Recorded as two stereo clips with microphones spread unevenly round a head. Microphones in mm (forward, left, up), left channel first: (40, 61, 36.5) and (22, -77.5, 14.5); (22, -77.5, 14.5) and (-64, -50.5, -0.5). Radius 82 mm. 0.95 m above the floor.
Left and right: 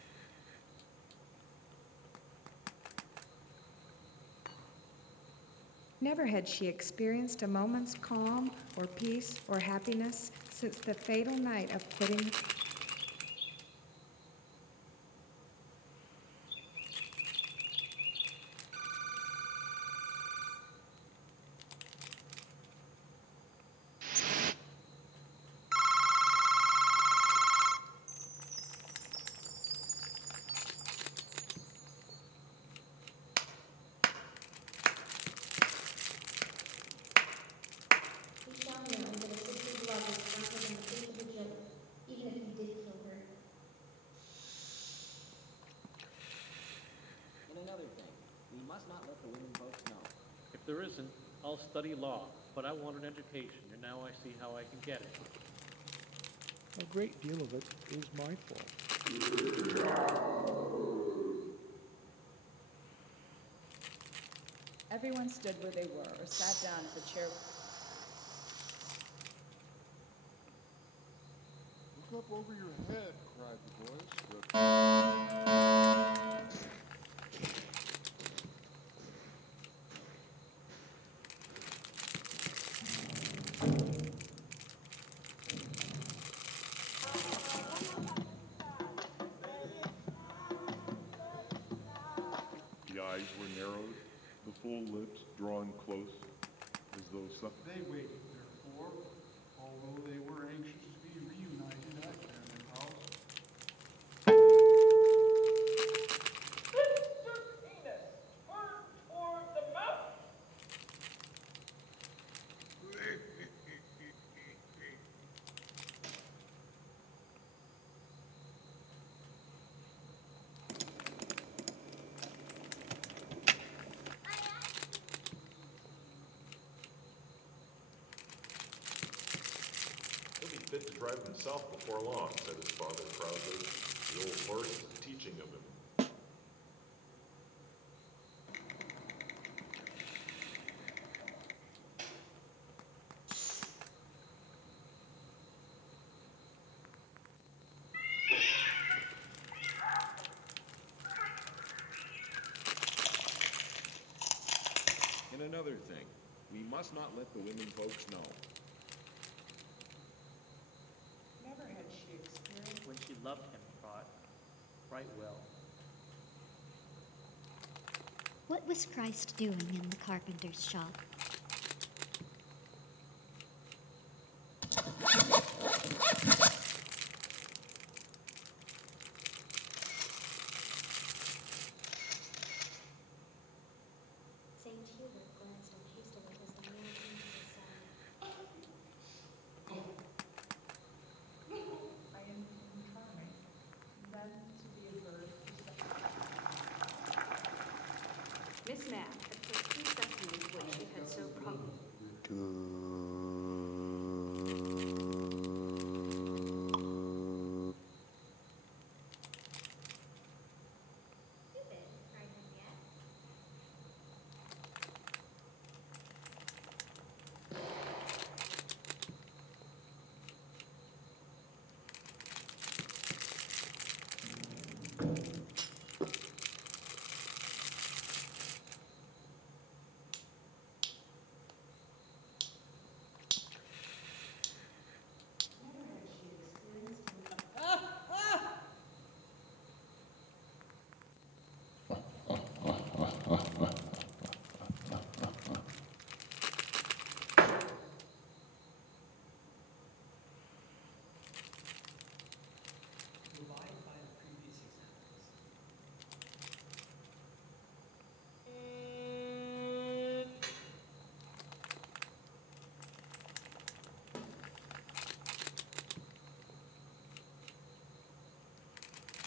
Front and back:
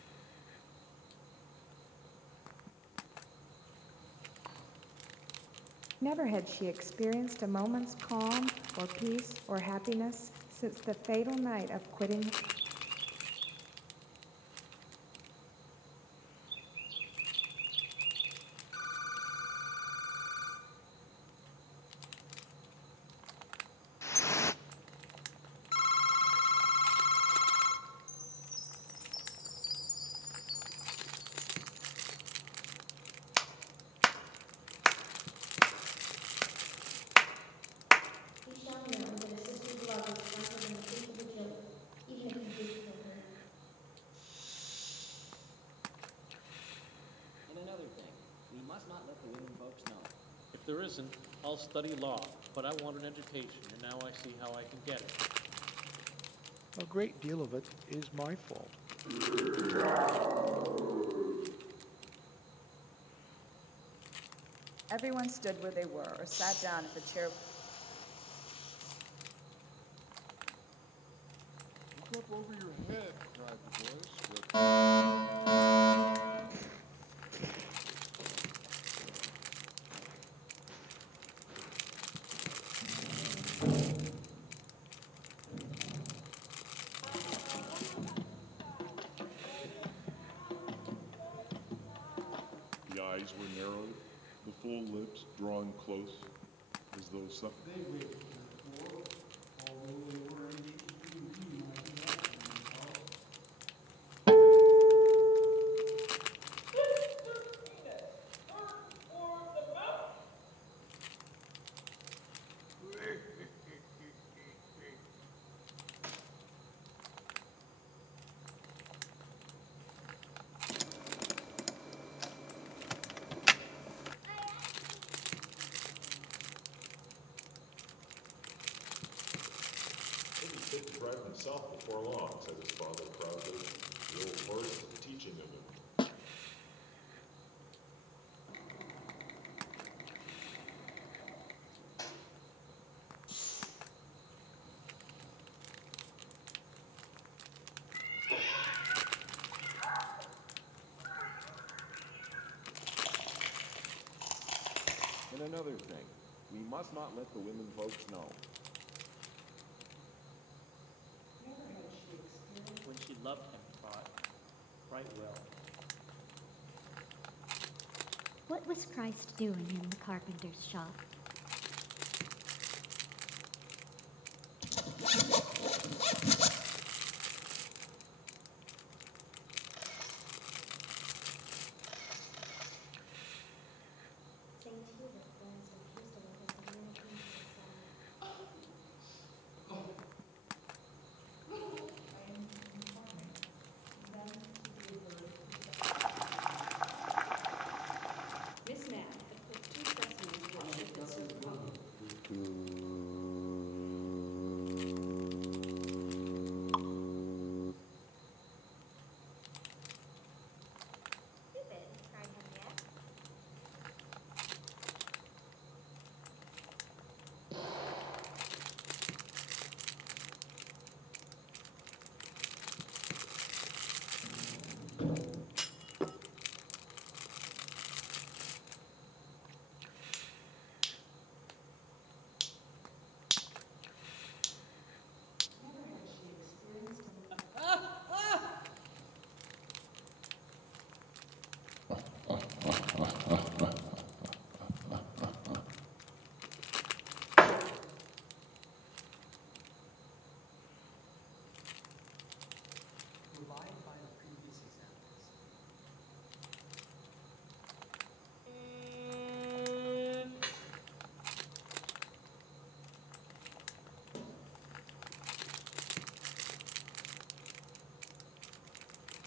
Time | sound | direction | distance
4.5 | a chime | 65° left | 3 m
6.0 | a woman speaking | 105° left | 0.9 m
12.4 | a bird | 150° left | 1.3 m
18.7 | a phone ringing | 65° right | 2 m
24.0 | dripping | 80° right | 0.6 m
25.7 | a phone ringing | 10° right | 0.8 m
28.1 | a chime | 55° right | 3 m
33.4 | a clap | 105° right | 1.0 m
38.4 | a woman speaking | 40° right | 5.5 m
44.1 | a hiss | 110° right | 6 m
47.5 | a man speaking | 150° left | 1.8 m
50.5 | a man speaking | 175° right | 1.3 m
56.8 | a man speaking | 105° right | 0.6 m
59.0 | a scream | 150° right | 5 m
64.9 | a woman speaking | 145° right | 1.3 m
66.3 | breathing | 35° right | 0.5 m
72.0 | a man speaking | 145° left | 1.0 m
74.5 | a fire alarm | 50° right | 4.5 m
76.5 | footsteps | 95° left | 1.0 m
82.8 | a sliding door | 25° left | 7.5 m
87.0 | singing | 20° left | 0.9 m
92.9 | a man speaking | 165° left | 1.2 m
97.6 | a man speaking | straight ahead | 5.5 m
104.3 | a guitar | 175° left | 0.8 m
106.7 | a shout | straight ahead | 6 m
112.8 | laughter | 80° left | 1.6 m
116.0 | a gunshot | 135° right | 2.5 m
120.7 | typing on a keyboard | 95° right | 0.5 m
124.2 | a child speaking | 110° left | 1.6 m
130.4 | a man speaking | 20° right | 3.5 m
136.0 | a snare drum | 55° right | 0.6 m
138.5 | typing on a keyboard | 45° left | 1.1 m
141.6 | cutlery clinking | 65° right | 3.5 m
143.3 | breathing | 40° right | 6 m
147.9 | a cat meowing | 50° left | 1.4 m
152.8 | crushing | 40° left | 1.8 m
155.3 | a man speaking | 100° left | 1.4 m
161.4 | a woman speaking | 5° right | 6.5 m
162.8 | a man speaking | 175° left | 1.5 m
168.5 | a woman speaking | 65° left | 0.8 m
174.6 | a zipper | straight ahead | 0.9 m
179.7 | a camera shutter | 65° left | 4.5 m
184.6 | a woman speaking | 30° left | 3.5 m
188.2 | crying | 50° right | 7.5 m
192.1 | a woman speaking | 15° left | 6 m
195.8 | boiling | 110° right | 2.0 m
198.7 | a woman speaking | straight ahead | 3.5 m
200.6 | a man speaking | 50° left | 8.5 m
202.2 | singing | 20° left | 0.6 m
206.7 | dripping | 95° right | 0.9 m
211.5 | a woman speaking | 130° right | 5 m
217.5 | an explosion | 165° right | 9 m
224.2 | a sliding door | 20° right | 3.5 m
225.6 | a clunk | 125° right | 0.8 m
230.1 | a finger snap | 125° right | 0.5 m
235.6 | a woman speaking | 160° right | 7.5 m
237.3 | a scream | 140° left | 2.5 m
241.9 | laughter | 140° left | 1.6 m
247.4 | a door slam | 100° right | 1.7 m
253.3 | a man speaking | 65° right | 6.5 m
258.5 | a violin | 135° left | 1.7 m
260.4 | dripping | 125° right | 4 m
264.1 | a snare drum | 5° left | 3 m